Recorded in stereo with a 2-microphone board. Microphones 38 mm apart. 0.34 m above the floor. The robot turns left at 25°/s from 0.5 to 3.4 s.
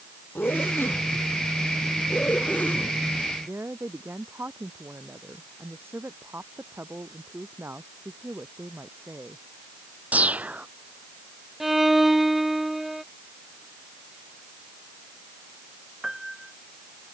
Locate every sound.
0.3 s a zipper: 95° left; by 3.0 s 30° left
3.5 s a woman speaking: 85° right
10.1 s a whoosh: 35° right (ahead or behind)
11.6 s a violin: 5° right (ahead or behind)
16.0 s a piano: 5° right (ahead or behind)